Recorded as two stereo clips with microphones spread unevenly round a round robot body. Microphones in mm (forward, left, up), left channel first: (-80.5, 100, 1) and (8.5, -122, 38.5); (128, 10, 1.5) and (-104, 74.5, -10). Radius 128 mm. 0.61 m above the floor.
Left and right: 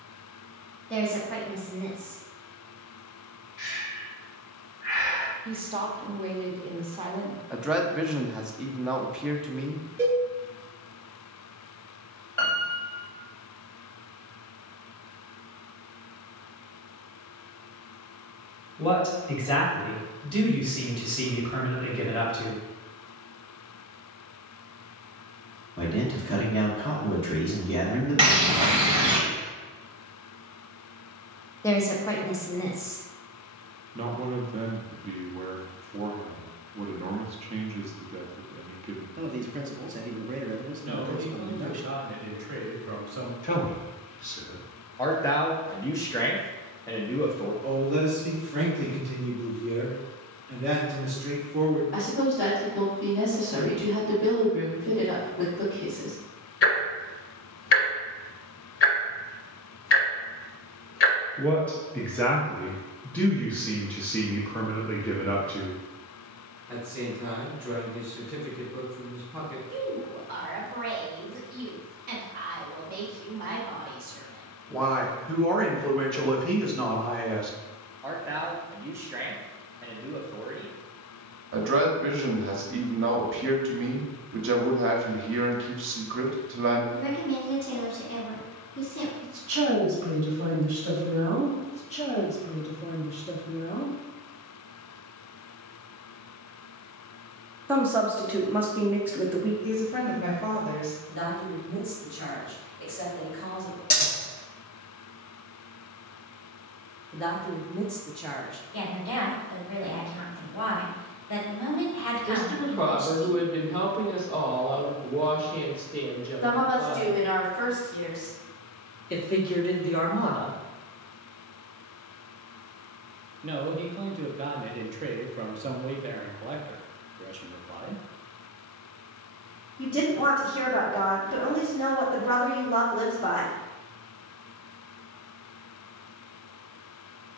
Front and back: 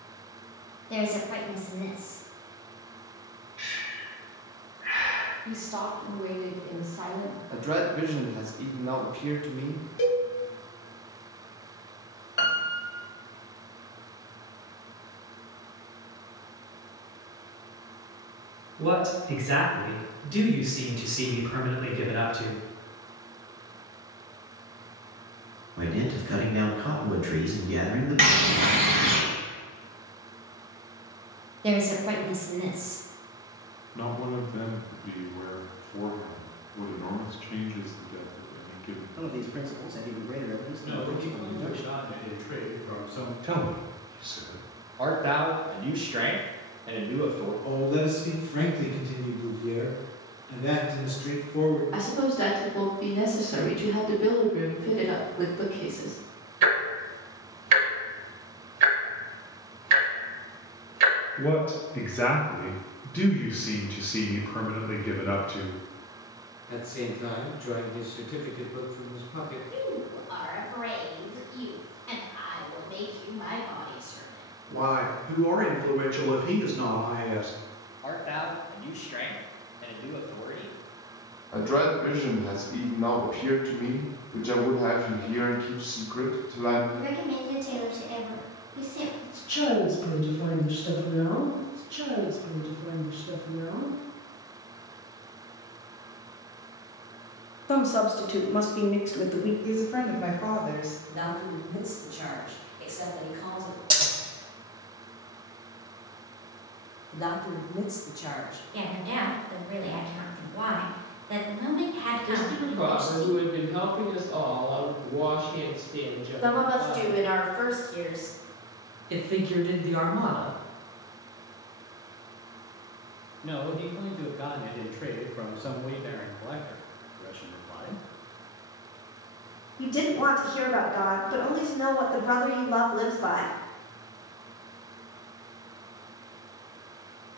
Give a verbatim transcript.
There's a brightness in this. He stopped and waited in the silent. A dread vision has even now appeared to me. What, exactly, do you seem to see me permanently given up to? By dint of cutting down cottonwood trees and gathering the bark. There's a brightness in this. Not one of them could be where or how. What enormous change is the death of any given... None of these principles have even greater evidence than no, the principle of induction. No, but he claims to have gotten it in trade from some... Tell me, he said. Art thou a new strength and a new authority? Oh, let us speak frankly, continued Bouvier, and act in a straightforward... I suppose that it will be necessary to have the billet room fitted up with bookcases. What, exactly, do you seem to see me permanently given up to? At the same time, drawing his certificate book from his pocket. You are a brave youth, and I will make you my body servant. Why, who are influential if he is not, I ask? Art thou a new strength and a new authority? A dread vision has even now appeared to me, which I would have you hear and keep secret till I'm... Recommend the tailor to Edward. He's hip. It's child's play to find this stuff around. It's child's play to find this stuff around. Some substitute must be mixed with the wheat. He was a friend of my father's. That would admits the charge, except that he calls it... The doctor admits the charge. He had no doubt, though really I cannot think why, that the moment had come... Mister Micawber, who had been helping us all out of the washhand stand joke... Some of us replied, do in our first years. It figured in the Armada. No, he claimed to have gotten it in trade from some wayfaring collector, Gresham replied. You didn't want to hear about God, but only to know what the brother you love lives by.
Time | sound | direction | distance
0.9 | a woman speaking | 40° left | 0.7 m
3.6 | breathing | 105° left | 1.5 m
5.5 | a woman speaking | 135° right | 0.8 m
7.5 | a man speaking | 170° right | 0.6 m
10.0 | a cowbell | 15° left | 0.6 m
12.4 | a piano | 25° left | 0.6 m
18.8 | a man speaking | 165° left | 1.8 m
25.8 | a man speaking | 160° left | 1.0 m
28.2 | a bird | 135° right | 0.8 m
31.6 | a woman speaking | 150° left | 0.5 m
33.9 | a man speaking | 25° right | 0.6 m
39.2 | a man speaking | 115° right | 0.6 m
40.8 | a man speaking | 40° right | 0.9 m
43.4 | a man speaking | 110° left | 0.8 m
45.0 | a man speaking | 140° left | 0.6 m
47.6 | a man speaking | 10° right | 1.2 m
51.9 | a woman speaking | 75° left | 1.7 m
56.6 | ticking | 150° left | 0.6 m
61.4 | a man speaking | 65° left | 0.6 m
66.7 | a man speaking | 35° left | 1.6 m
69.7 | a woman speaking | 95° right | 1.1 m
74.7 | a man speaking | 170° right | 1.0 m
78.0 | a man speaking | 20° left | 0.7 m
81.5 | a man speaking | 100° right | 0.9 m
86.9 | a woman speaking | 125° left | 1.8 m
89.2 | a woman speaking | 70° right | 1.2 m
91.6 | a woman speaking | 155° left | 0.8 m
97.7 | a woman speaking | 25° left | 0.7 m
99.6 | a woman speaking | 65° left | 1.6 m
101.1 | a woman speaking | 115° left | 1.8 m
103.9 | scissors | 105° left | 0.9 m
107.1 | a woman speaking | 45° left | 0.7 m
108.7 | a woman speaking | 100° left | 1.8 m
112.3 | a woman speaking | straight behind | 1.0 m
116.4 | a woman speaking | 70° left | 1.9 m
119.1 | a man speaking | 145° left | 1.1 m
123.4 | a man speaking | 95° right | 0.6 m
129.8 | a woman speaking | 55° left | 1.1 m